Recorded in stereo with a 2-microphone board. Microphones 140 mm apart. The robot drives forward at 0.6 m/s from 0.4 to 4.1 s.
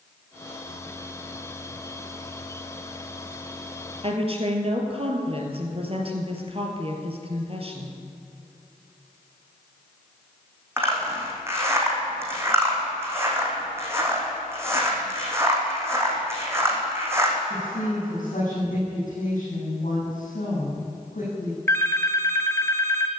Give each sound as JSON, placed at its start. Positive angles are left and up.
{"t": 4.0, "sound": "a woman speaking", "side_deg": -45, "distance_m": 2.0}
{"t": 10.8, "sound": "a zipper", "side_deg": -15, "distance_m": 2.5}
{"t": 17.5, "sound": "a woman speaking", "side_deg": 70, "distance_m": 5.5}
{"t": 21.7, "sound": "a phone ringing", "side_deg": 20, "distance_m": 1.1}